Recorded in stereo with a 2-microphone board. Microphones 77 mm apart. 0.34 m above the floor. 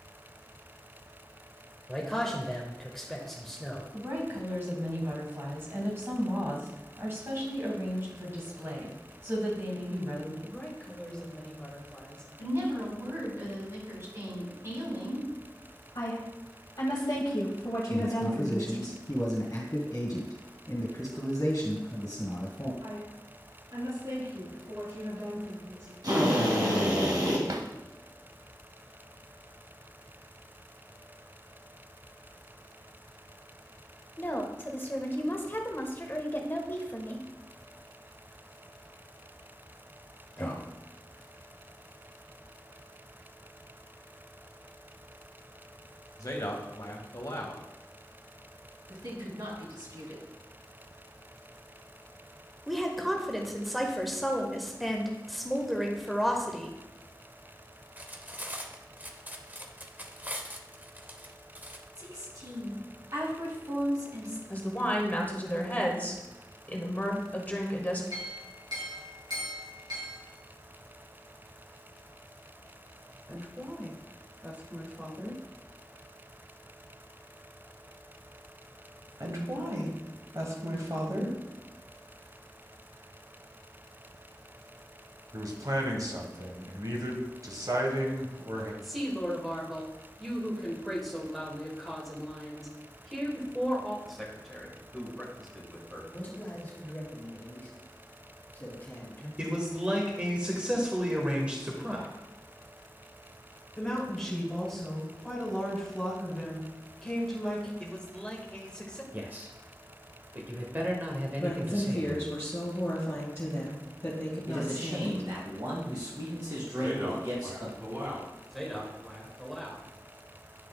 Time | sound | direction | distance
1.9 | a man speaking | 5° left (ahead or behind) | 0.9 m
3.9 | a woman speaking | 35° right (ahead or behind) | 2.5 m
10.4 | a woman speaking | 15° left (ahead or behind) | 1.7 m
12.4 | a woman speaking | 40° right (ahead or behind) | 2.5 m
15.9 | a woman speaking | 45° left (ahead or behind) | 1.4 m
17.9 | a man speaking | 50° left (ahead or behind) | 2.5 m
22.8 | a woman speaking | 65° right (ahead or behind) | 3.5 m
26.0 | a drill | 65° right (ahead or behind) | 2.5 m
27.5 | a drawer | 55° right (ahead or behind) | 0.6 m
34.2 | a woman speaking | 30° left (ahead or behind) | 0.9 m
40.4 | a man speaking | 25° left (ahead or behind) | 1.5 m
46.2 | a man speaking | 50° left (ahead or behind) | 1.3 m
48.9 | a woman speaking | 70° right (ahead or behind) | 3 m
52.7 | a woman speaking | centre (ahead or behind) | 0.9 m
58.0 | cutlery clinking | 25° right (ahead or behind) | 0.6 m
62.0 | a woman speaking | 50° right (ahead or behind) | 2.5 m
64.5 | a woman speaking | 20° left (ahead or behind) | 1.3 m
68.1 | a clink | 75° right (ahead or behind) | 2.5 m
73.3 | a woman speaking | 25° right (ahead or behind) | 1.2 m
79.2 | a woman speaking | 45° right (ahead or behind) | 1.5 m
85.3 | a man speaking | 55° right (ahead or behind) | 1.5 m
88.8 | a woman speaking | centre (ahead or behind) | 1.3 m
94.0 | a man speaking | centre (ahead or behind) | 1.8 m
96.1 | a man speaking | 25° left (ahead or behind) | 2.5 m
99.4 | a man speaking | 15° right (ahead or behind) | 1.0 m
103.8 | a woman speaking | 10° left (ahead or behind) | 1.8 m
107.8 | a man speaking | 15° left (ahead or behind) | 0.9 m
109.1 | a man speaking | 25° right (ahead or behind) | 0.9 m
111.4 | a woman speaking | 35° left (ahead or behind) | 1.6 m
114.5 | a man speaking | 60° right (ahead or behind) | 2.5 m
116.8 | a man speaking | 40° right (ahead or behind) | 2.5 m
118.5 | a man speaking | centre (ahead or behind) | 1.4 m